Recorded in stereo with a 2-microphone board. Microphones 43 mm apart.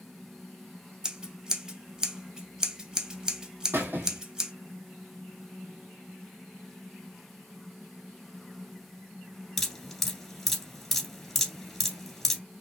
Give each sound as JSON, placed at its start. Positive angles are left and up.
{"t": 1.0, "sound": "scissors", "side_deg": -15, "distance_m": 0.7}
{"t": 3.7, "sound": "a squeak", "side_deg": -60, "distance_m": 1.4}
{"t": 9.6, "sound": "dripping", "side_deg": 0, "distance_m": 1.5}